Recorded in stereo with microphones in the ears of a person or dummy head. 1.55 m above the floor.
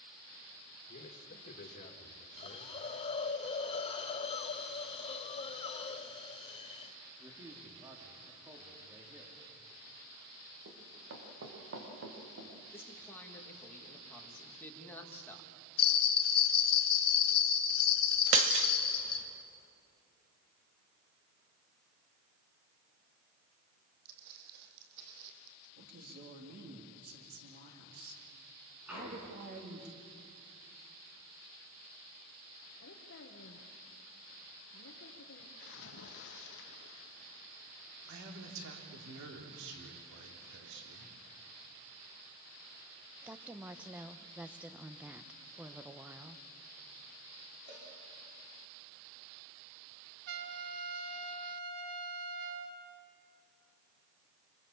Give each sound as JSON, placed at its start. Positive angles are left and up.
{"t": 0.9, "sound": "a man speaking", "side_deg": 45, "distance_m": 1.8}
{"t": 2.4, "sound": "a hiss", "side_deg": 30, "distance_m": 0.8}
{"t": 7.2, "sound": "a man speaking", "side_deg": -15, "distance_m": 2.5}
{"t": 10.7, "sound": "running footsteps", "side_deg": -60, "distance_m": 5.5}
{"t": 12.7, "sound": "a man speaking", "side_deg": 10, "distance_m": 2.5}
{"t": 15.8, "sound": "a bell", "side_deg": 50, "distance_m": 0.9}
{"t": 18.3, "sound": "breaking glass", "side_deg": -40, "distance_m": 1.2}
{"t": 24.1, "sound": "footsteps", "side_deg": -55, "distance_m": 4.5}
{"t": 25.8, "sound": "a woman speaking", "side_deg": -55, "distance_m": 3.5}
{"t": 28.9, "sound": "a clunk", "side_deg": -5, "distance_m": 4.5}
{"t": 32.8, "sound": "a woman speaking", "side_deg": 65, "distance_m": 1.5}
{"t": 35.6, "sound": "a splash", "side_deg": 65, "distance_m": 1.3}
{"t": 38.1, "sound": "a man speaking", "side_deg": -70, "distance_m": 3.5}
{"t": 43.3, "sound": "a woman speaking", "side_deg": -5, "distance_m": 1.0}
{"t": 47.7, "sound": "a cowbell", "side_deg": -35, "distance_m": 5.0}
{"t": 50.3, "sound": "a trumpet", "side_deg": -60, "distance_m": 2.5}